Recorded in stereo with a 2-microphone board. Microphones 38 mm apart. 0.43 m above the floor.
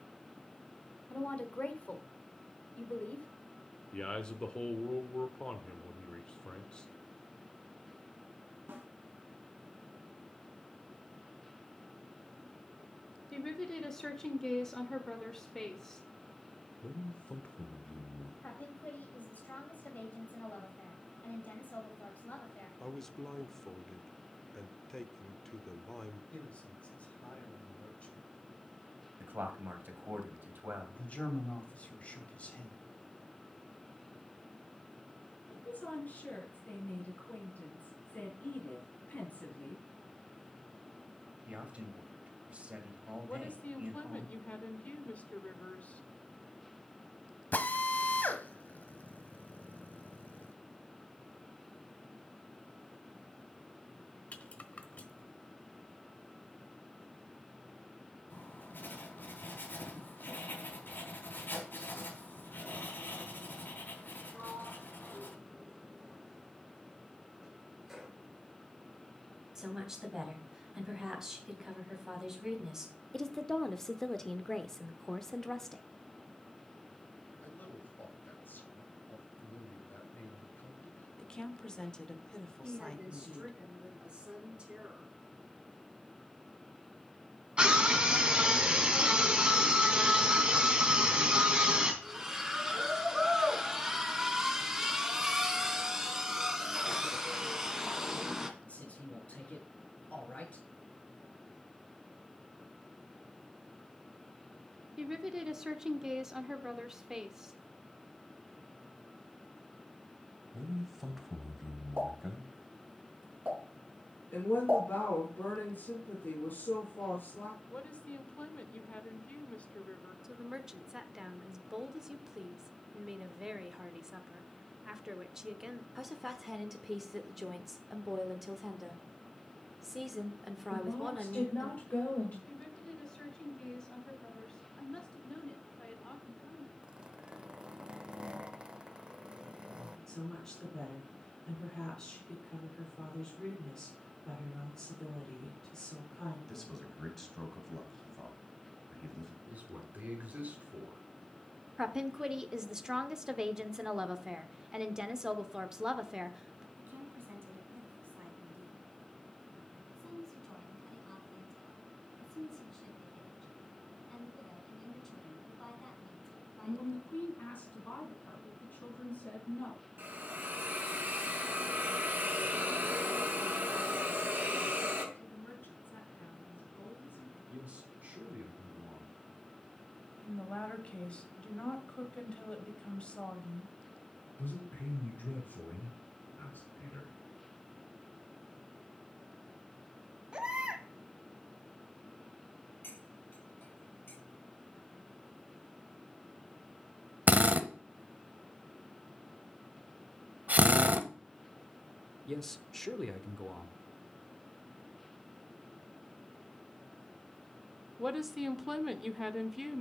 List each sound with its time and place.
1.1 s a woman speaking: 40° left (ahead or behind), 1.3 m
3.9 s a man speaking: 25° left (ahead or behind), 1.0 m
8.7 s a snare drum: 70° right (ahead or behind), 2 m
13.3 s a woman speaking: 15° left (ahead or behind), 1.3 m
16.8 s a man speaking: 35° left (ahead or behind), 0.9 m
18.4 s a woman speaking: 50° left (ahead or behind), 2.5 m
22.8 s a man speaking: 10° left (ahead or behind), 0.8 m
26.3 s a man speaking: 35° left (ahead or behind), 3 m
29.2 s a man speaking: 65° right (ahead or behind), 2.5 m
30.9 s a man speaking: 40° left (ahead or behind), 2.5 m
35.5 s a woman speaking: 50° left (ahead or behind), 5 m
41.5 s a man speaking: 35° right (ahead or behind), 2.5 m
43.3 s a woman speaking: 40° left (ahead or behind), 1.1 m
47.5 s a drill: 55° left (ahead or behind), 1.1 m
54.3 s a rattle: 40° left (ahead or behind), 1.1 m
58.3 s writing: 70° left (ahead or behind), 4 m
64.3 s a sliding door: 10° right (ahead or behind), 4 m
69.5 s a woman speaking: 15° right (ahead or behind), 3 m
73.1 s a woman speaking: 10° left (ahead or behind), 0.8 m
77.4 s a man speaking: 60° left (ahead or behind), 2.5 m
81.2 s a woman speaking: 20° left (ahead or behind), 1.0 m
82.6 s a woman speaking: 30° right (ahead or behind), 4.5 m
87.6 s a scream: 25° right (ahead or behind), 3.5 m
92.0 s a splash: 15° right (ahead or behind), 1.5 m
98.6 s a man speaking: 40° left (ahead or behind), 6 m
105.0 s a woman speaking: 15° right (ahead or behind), 0.9 m
110.5 s a man speaking: 5° right (ahead or behind), 2 m
112.0 s a pop: 55° right (ahead or behind), 3 m
114.3 s a woman speaking: 60° left (ahead or behind), 5 m
117.7 s a woman speaking: 40° left (ahead or behind), 1.0 m
120.2 s a woman speaking: 15° right (ahead or behind), 0.9 m
126.0 s a woman speaking: 5° right (ahead or behind), 0.9 m
130.7 s a woman speaking: 50° left (ahead or behind), 2 m
132.5 s a woman speaking: 15° left (ahead or behind), 3 m
134.8 s a woman speaking: 20° left (ahead or behind), 1.0 m
136.8 s a zipper: 25° right (ahead or behind), 0.8 m
140.1 s a woman speaking: 15° left (ahead or behind), 4 m
146.5 s a man speaking: 10° left (ahead or behind), 3.5 m
149.4 s a man speaking: 50° right (ahead or behind), 3.5 m
151.8 s a woman speaking: 20° right (ahead or behind), 0.8 m
156.8 s a woman speaking: 70° right (ahead or behind), 3 m
159.9 s a woman speaking: 10° left (ahead or behind), 3.5 m
166.6 s a woman speaking: 55° left (ahead or behind), 4.5 m
170.0 s a hiss: 70° right (ahead or behind), 3 m
175.2 s a woman speaking: 75° left (ahead or behind), 4 m
177.5 s a man speaking: 45° right (ahead or behind), 4 m
180.2 s a woman speaking: 30° left (ahead or behind), 2.0 m
184.4 s a man speaking: 60° left (ahead or behind), 6 m
190.3 s a baby crying: 25° right (ahead or behind), 1.7 m
192.8 s cutlery clinking: 70° left (ahead or behind), 5 m
197.3 s a drill: 50° right (ahead or behind), 0.8 m
202.3 s a man speaking: 10° left (ahead or behind), 0.9 m
208.0 s a woman speaking: 5° right (ahead or behind), 0.8 m